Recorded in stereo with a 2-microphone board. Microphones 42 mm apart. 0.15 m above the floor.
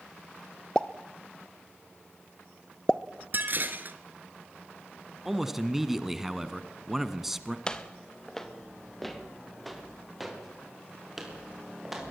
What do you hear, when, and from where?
0.8 s a pop: 20° left (ahead or behind), 0.7 m
3.3 s dishes clattering: 50° right (ahead or behind), 1.4 m
5.2 s a man speaking: 5° right (ahead or behind), 1.0 m
7.7 s footsteps: 20° left (ahead or behind), 1.9 m; by 12.0 s 5° right (ahead or behind), 6.5 m